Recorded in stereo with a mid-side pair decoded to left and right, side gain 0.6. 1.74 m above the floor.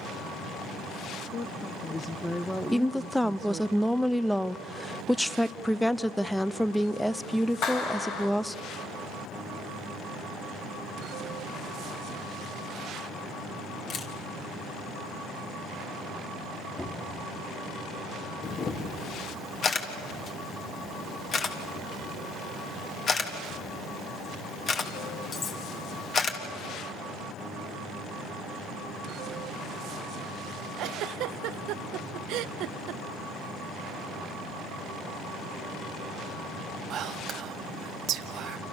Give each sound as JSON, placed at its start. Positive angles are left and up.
{"t": 1.3, "sound": "a woman speaking", "azimuth_deg": 45, "distance_m": 1.3}
{"t": 2.7, "sound": "a woman speaking", "azimuth_deg": 5, "distance_m": 0.6}
{"t": 7.6, "sound": "a clap", "azimuth_deg": 70, "distance_m": 8.0}
{"t": 13.9, "sound": "a camera shutter", "azimuth_deg": 50, "distance_m": 4.5}
{"t": 16.8, "sound": "a cupboard door", "azimuth_deg": 20, "distance_m": 3.5}
{"t": 18.4, "sound": "a camera shutter", "azimuth_deg": 40, "distance_m": 3.0}
{"t": 25.3, "sound": "cutlery clinking", "azimuth_deg": 45, "distance_m": 2.5}
{"t": 30.8, "sound": "a giggle", "azimuth_deg": -65, "distance_m": 0.7}
{"t": 36.9, "sound": "whispering", "azimuth_deg": -50, "distance_m": 1.5}